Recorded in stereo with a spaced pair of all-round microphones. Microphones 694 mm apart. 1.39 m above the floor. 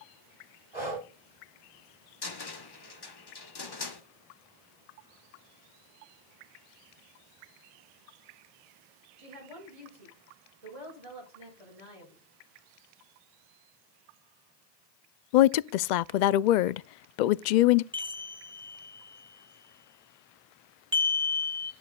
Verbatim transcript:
She had one beauty, the well-developed neck of a Niobe. Lloyd took the slap without a word, but withdrew into...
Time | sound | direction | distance
0.7 | breathing | 70° right (ahead or behind) | 3.5 m
2.2 | a cupboard door | 35° left (ahead or behind) | 1.0 m
9.2 | a woman speaking | 50° right (ahead or behind) | 6 m
15.3 | a woman speaking | 80° left | 0.5 m
17.9 | a chime | 5° right (ahead or behind) | 0.6 m